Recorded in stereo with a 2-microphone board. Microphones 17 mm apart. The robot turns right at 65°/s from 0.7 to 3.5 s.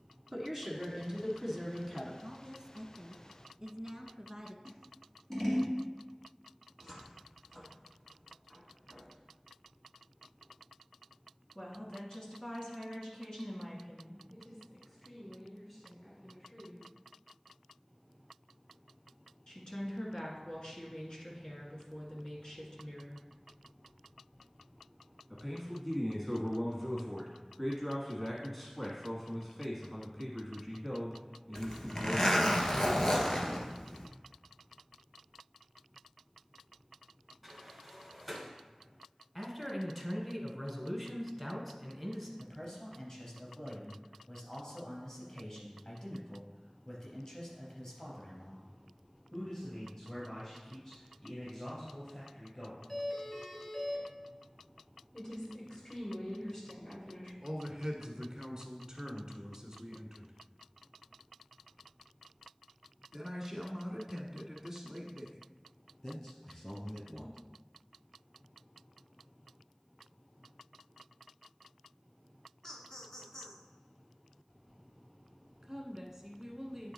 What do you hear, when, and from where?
0.3 s a woman speaking: 20° right (ahead or behind), 1.2 m; by 2.1 s 5° right (ahead or behind), 1.2 m
2.2 s a woman speaking: 110° right, 1.2 m; by 4.5 s 30° right, 1.2 m
4.7 s scissors: 20° left (ahead or behind), 2 m
6.8 s a cupboard door: 25° left (ahead or behind), 1.7 m
11.6 s a woman speaking: 45° left (ahead or behind), 2 m
14.3 s a woman speaking: 25° left (ahead or behind), 1.5 m
19.5 s a woman speaking: 50° left (ahead or behind), 1.9 m
25.3 s a man speaking: 5° left (ahead or behind), 1.3 m
31.6 s a zipper: 40° left (ahead or behind), 1.2 m
37.4 s a sliding door: 5° left (ahead or behind), 1.4 m
39.4 s a man speaking: 10° left (ahead or behind), 1.4 m
42.4 s a man speaking: 40° left (ahead or behind), 3 m
49.3 s a man speaking: 45° left (ahead or behind), 3 m
52.9 s a doorbell: 15° left (ahead or behind), 2.0 m
55.1 s a woman speaking: 45° left (ahead or behind), 2.5 m
57.4 s a man speaking: 30° right (ahead or behind), 1.3 m
63.1 s a man speaking: 10° right (ahead or behind), 1.3 m
66.0 s a man speaking: 35° left (ahead or behind), 2.5 m
72.6 s laughter: 35° left (ahead or behind), 1.5 m
75.6 s a woman speaking: 15° right (ahead or behind), 1.3 m